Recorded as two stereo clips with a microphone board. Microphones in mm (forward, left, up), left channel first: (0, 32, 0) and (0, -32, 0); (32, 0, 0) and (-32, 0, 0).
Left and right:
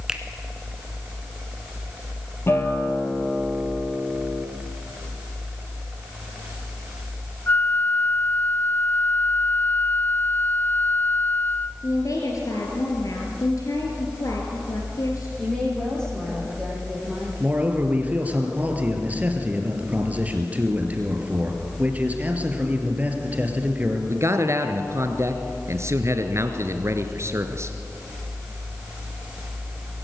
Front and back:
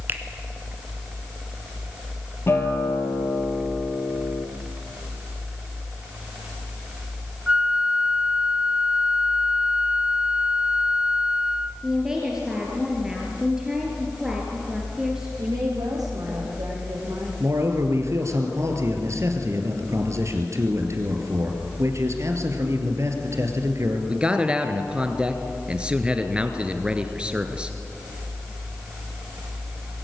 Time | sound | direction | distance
0.1 | a finger snap | 160° right | 1.5 m
2.5 | a guitar | 45° left | 2.5 m
7.5 | a flute | 115° left | 0.6 m
11.8 | a woman speaking | 100° left | 3 m
15.4 | a woman speaking | 165° left | 7.5 m
17.4 | a man speaking | 150° right | 3 m
24.1 | a man speaking | 110° right | 1.7 m